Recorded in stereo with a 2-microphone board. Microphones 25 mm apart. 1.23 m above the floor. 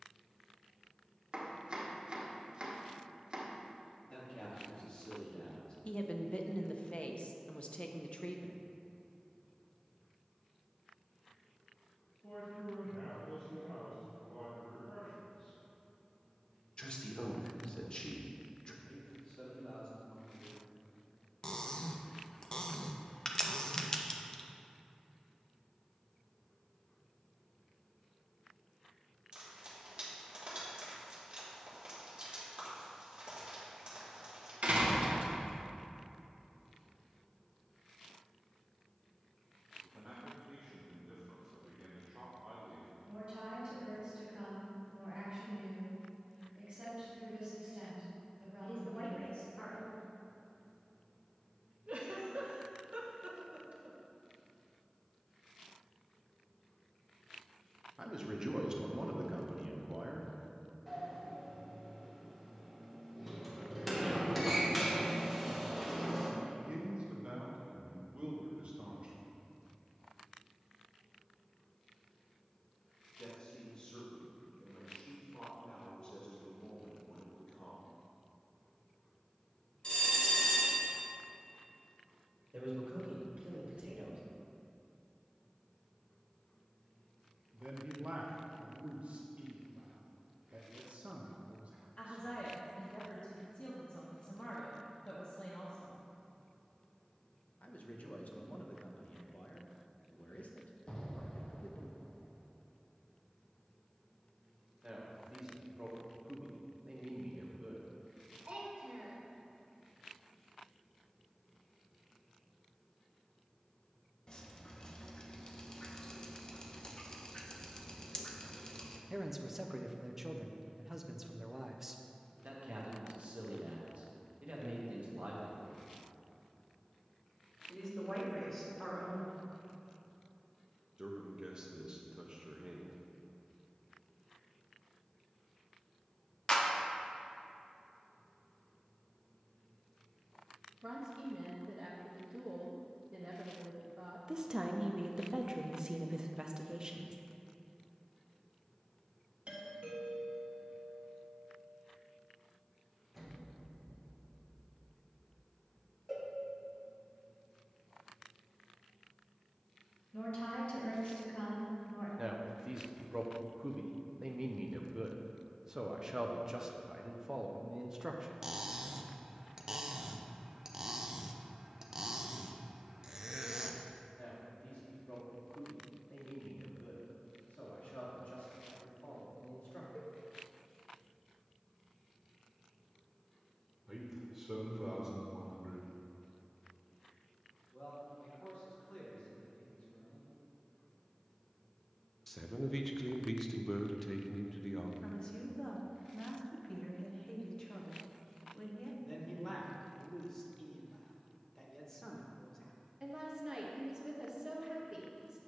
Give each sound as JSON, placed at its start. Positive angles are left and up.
{"t": 1.3, "sound": "chopping", "side_deg": -45, "distance_m": 1.3}
{"t": 4.1, "sound": "a man speaking", "side_deg": 45, "distance_m": 1.9}
{"t": 5.8, "sound": "a woman speaking", "side_deg": 50, "distance_m": 0.6}
{"t": 12.2, "sound": "a man speaking", "side_deg": 45, "distance_m": 1.8}
{"t": 16.8, "sound": "a man speaking", "side_deg": 35, "distance_m": 1.0}
{"t": 18.8, "sound": "a man speaking", "side_deg": 40, "distance_m": 2.5}
{"t": 21.4, "sound": "cutlery clinking", "side_deg": 35, "distance_m": 0.5}
{"t": 23.2, "sound": "a crack", "side_deg": 25, "distance_m": 0.6}
{"t": 29.3, "sound": "frying", "side_deg": -35, "distance_m": 2.0}
{"t": 34.6, "sound": "a door slam", "side_deg": -65, "distance_m": 1.2}
{"t": 39.8, "sound": "a man speaking", "side_deg": -15, "distance_m": 1.3}
{"t": 43.1, "sound": "a woman speaking", "side_deg": -45, "distance_m": 2.5}
{"t": 48.6, "sound": "a woman speaking", "side_deg": 70, "distance_m": 2.5}
{"t": 51.9, "sound": "a giggle", "side_deg": -65, "distance_m": 1.1}
{"t": 58.0, "sound": "a man speaking", "side_deg": -30, "distance_m": 0.9}
{"t": 60.9, "sound": "a sliding door", "side_deg": 0, "distance_m": 1.2}
{"t": 66.4, "sound": "a man speaking", "side_deg": -55, "distance_m": 1.4}
{"t": 73.2, "sound": "a man speaking", "side_deg": 40, "distance_m": 1.5}
{"t": 79.8, "sound": "a bell", "side_deg": 40, "distance_m": 1.7}
{"t": 82.5, "sound": "a man speaking", "side_deg": -60, "distance_m": 2.0}
{"t": 87.5, "sound": "a man speaking", "side_deg": -60, "distance_m": 0.8}
{"t": 92.0, "sound": "a woman speaking", "side_deg": 55, "distance_m": 0.9}
{"t": 97.6, "sound": "a man speaking", "side_deg": 80, "distance_m": 0.8}
{"t": 100.9, "sound": "an explosion", "side_deg": 45, "distance_m": 0.9}
{"t": 104.8, "sound": "a man speaking", "side_deg": -25, "distance_m": 1.3}
{"t": 108.5, "sound": "a child speaking", "side_deg": -80, "distance_m": 1.8}
{"t": 114.3, "sound": "dripping", "side_deg": 35, "distance_m": 0.6}
{"t": 119.1, "sound": "a man speaking", "side_deg": -10, "distance_m": 0.6}
{"t": 122.4, "sound": "a man speaking", "side_deg": -70, "distance_m": 1.3}
{"t": 127.7, "sound": "a woman speaking", "side_deg": 10, "distance_m": 2.0}
{"t": 131.0, "sound": "a man speaking", "side_deg": -30, "distance_m": 0.7}
{"t": 136.5, "sound": "a clap", "side_deg": 35, "distance_m": 0.8}
{"t": 140.8, "sound": "a woman speaking", "side_deg": -55, "distance_m": 0.8}
{"t": 144.3, "sound": "a woman speaking", "side_deg": -30, "distance_m": 0.7}
{"t": 149.5, "sound": "a doorbell", "side_deg": -50, "distance_m": 1.6}
{"t": 153.1, "sound": "an explosion", "side_deg": 5, "distance_m": 2.0}
{"t": 156.1, "sound": "a cowbell", "side_deg": 5, "distance_m": 2.5}
{"t": 160.1, "sound": "a woman speaking", "side_deg": 65, "distance_m": 2.0}
{"t": 162.2, "sound": "a man speaking", "side_deg": -20, "distance_m": 0.5}
{"t": 168.4, "sound": "cutlery clinking", "side_deg": -25, "distance_m": 0.5}
{"t": 174.2, "sound": "a man speaking", "side_deg": 90, "distance_m": 2.0}
{"t": 179.9, "sound": "a cowbell", "side_deg": 30, "distance_m": 0.7}
{"t": 183.9, "sound": "a man speaking", "side_deg": -25, "distance_m": 1.0}
{"t": 187.7, "sound": "a man speaking", "side_deg": 55, "distance_m": 2.5}
{"t": 192.3, "sound": "a man speaking", "side_deg": 10, "distance_m": 0.5}
{"t": 195.0, "sound": "a woman speaking", "side_deg": 35, "distance_m": 1.1}
{"t": 199.0, "sound": "a man speaking", "side_deg": 20, "distance_m": 0.9}
{"t": 203.0, "sound": "a woman speaking", "side_deg": -25, "distance_m": 1.3}